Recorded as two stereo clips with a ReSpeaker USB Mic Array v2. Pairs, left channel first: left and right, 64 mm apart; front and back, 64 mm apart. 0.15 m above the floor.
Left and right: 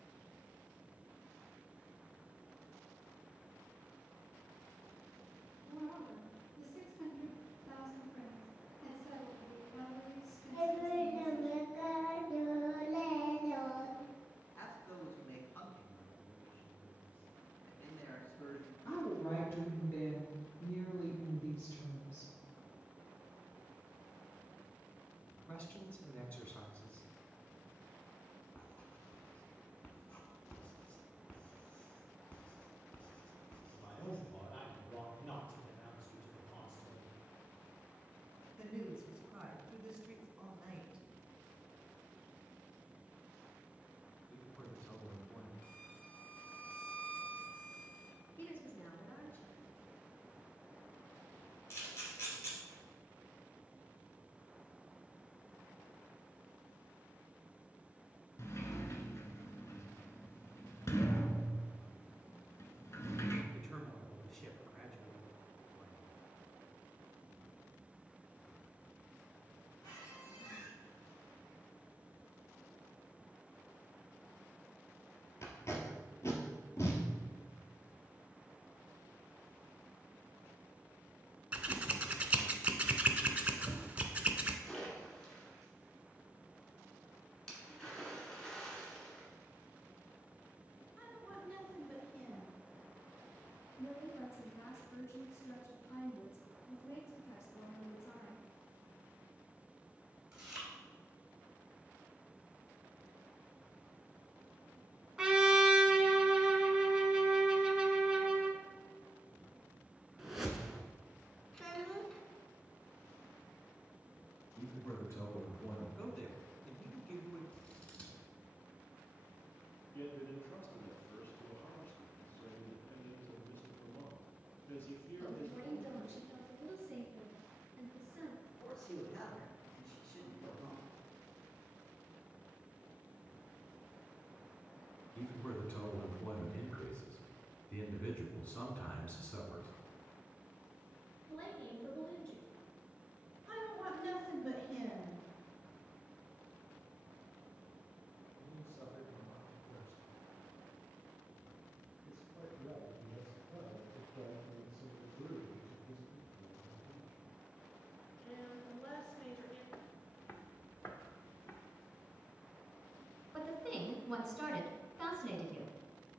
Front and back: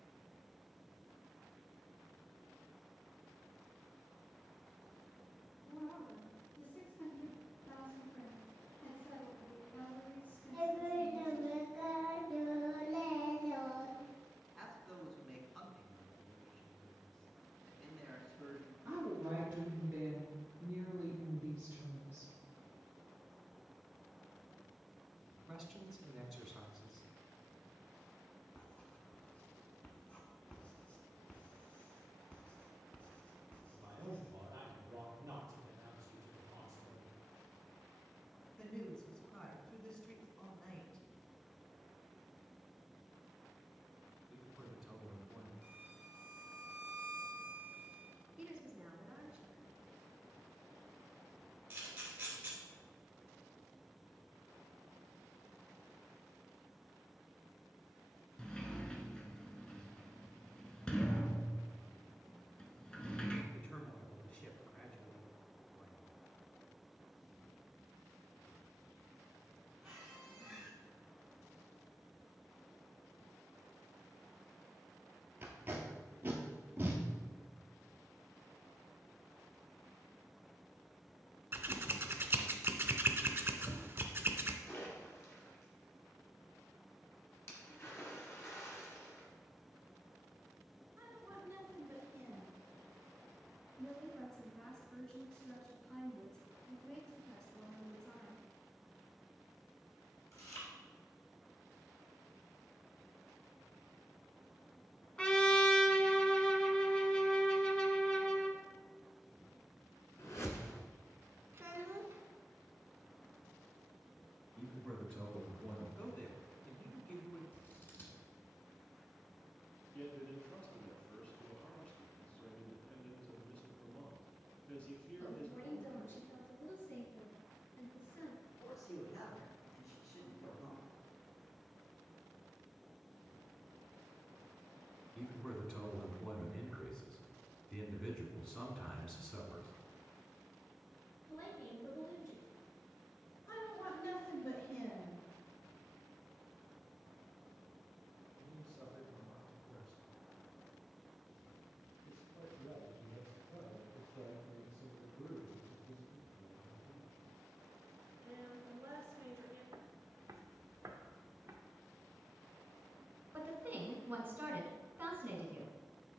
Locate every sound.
5.7 s a woman speaking: 5° left, 1.2 m
10.5 s singing: 90° left, 2.5 m
14.6 s a man speaking: 80° left, 1.5 m
18.9 s a woman speaking: 120° left, 1.7 m
25.5 s a man speaking: 95° left, 1.1 m
28.6 s writing: 50° left, 1.0 m
33.7 s a man speaking: 140° left, 2 m
38.6 s a woman speaking: 50° right, 1.1 m
44.3 s a man speaking: 95° left, 1.0 m
45.6 s a violin: 120° left, 1.1 m
48.4 s a woman speaking: 115° left, 1.2 m
51.7 s a camera shutter: 125° left, 1.8 m
58.4 s a sliding door: 75° left, 0.7 m
63.5 s a man speaking: 15° left, 1.1 m
69.8 s a squeak: 105° left, 2.5 m
75.4 s tape being pulled: 125° left, 1.3 m
81.5 s scissors: 145° right, 0.6 m
84.7 s a splash: 15° left, 2 m
91.0 s a woman speaking: 150° left, 1.7 m
93.8 s a woman speaking: 80° left, 1.6 m
100.3 s chewing: 15° right, 2 m
105.2 s a trumpet: 45° right, 0.5 m
110.2 s a whoosh: 10° right, 1.1 m
111.5 s a child speaking: 170° left, 0.8 m
114.6 s a man speaking: 75° left, 2.5 m
116.0 s a man speaking: 30° left, 1.3 m
117.5 s scissors: 35° left, 1.3 m
119.9 s a man speaking: 65° left, 1.3 m
125.2 s a woman speaking: 25° right, 2.5 m
128.4 s a man speaking: 15° left, 2.5 m
135.2 s a man speaking: 70° left, 1.4 m
141.3 s a woman speaking: 25° left, 2.5 m
143.5 s a woman speaking: 15° right, 2.5 m
148.4 s a man speaking: 80° left, 2 m
152.0 s a man speaking: 20° right, 3 m
158.2 s a woman speaking: 155° left, 1.6 m
159.7 s footsteps: 165° left, 0.8 m; by 161.6 s 135° left, 1.7 m
163.3 s a woman speaking: 175° left, 1.2 m